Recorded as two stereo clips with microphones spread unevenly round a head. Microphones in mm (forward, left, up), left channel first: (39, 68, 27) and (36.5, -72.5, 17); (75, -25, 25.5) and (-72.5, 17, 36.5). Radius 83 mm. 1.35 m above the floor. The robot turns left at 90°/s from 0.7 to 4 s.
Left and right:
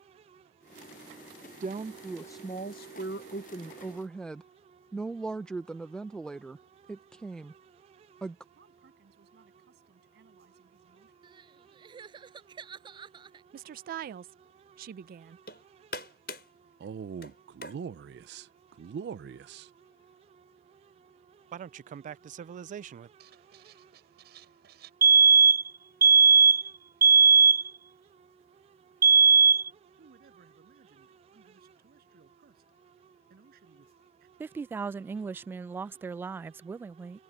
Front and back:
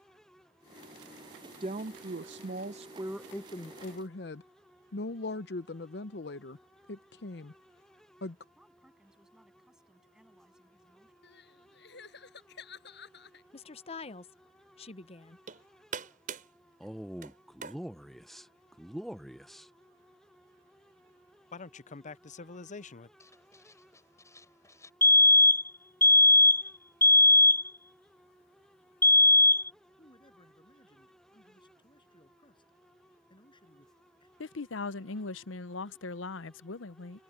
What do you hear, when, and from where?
1.6 s a woman speaking: 135° right; by 8.4 s 5° left
8.6 s a woman speaking: 110° right
11.2 s crying: 35° right
13.5 s a woman speaking: 70° right
15.5 s hammering: 125° left
16.8 s a man speaking: 105° right
21.5 s a man speaking: 60° right
23.2 s writing: 90° right
25.0 s a fire alarm: 60° right
30.0 s a man speaking: 75° right
34.4 s a woman speaking: 15° right